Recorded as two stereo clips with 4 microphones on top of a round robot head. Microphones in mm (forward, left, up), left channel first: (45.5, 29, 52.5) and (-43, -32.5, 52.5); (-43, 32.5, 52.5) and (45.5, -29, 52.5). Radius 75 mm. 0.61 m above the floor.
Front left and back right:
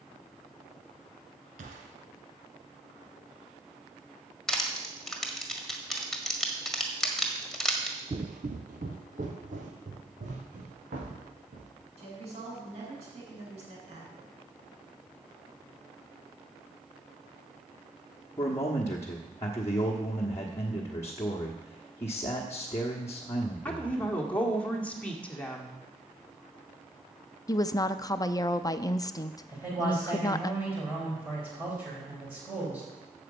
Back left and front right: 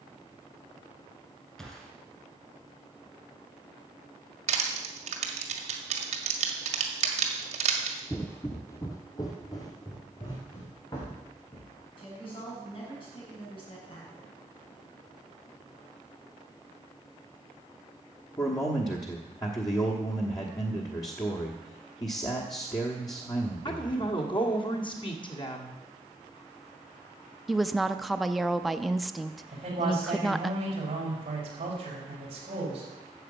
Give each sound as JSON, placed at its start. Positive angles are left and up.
{"t": 1.6, "sound": "a gunshot", "azimuth_deg": -130, "distance_m": 1.8}
{"t": 4.5, "sound": "crushing", "azimuth_deg": -50, "distance_m": 1.7}
{"t": 8.1, "sound": "footsteps", "azimuth_deg": -135, "distance_m": 0.7}
{"t": 12.0, "sound": "a woman speaking", "azimuth_deg": -170, "distance_m": 6.0}
{"t": 18.4, "sound": "a man speaking", "azimuth_deg": 95, "distance_m": 1.3}
{"t": 23.6, "sound": "a woman speaking", "azimuth_deg": 110, "distance_m": 2.0}
{"t": 27.5, "sound": "a woman speaking", "azimuth_deg": 55, "distance_m": 0.6}
{"t": 29.5, "sound": "a man speaking", "azimuth_deg": -70, "distance_m": 4.0}